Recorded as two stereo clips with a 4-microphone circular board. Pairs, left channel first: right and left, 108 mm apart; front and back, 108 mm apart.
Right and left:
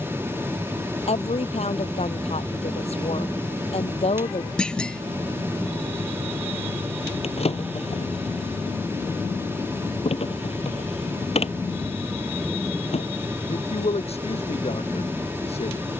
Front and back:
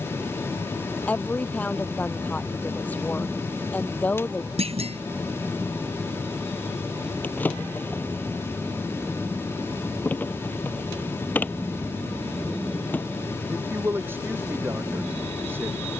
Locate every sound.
1.1 s a woman speaking: 75° right
4.6 s a clunk: 170° right
7.2 s a drawer: 75° right
13.5 s a man speaking: 110° right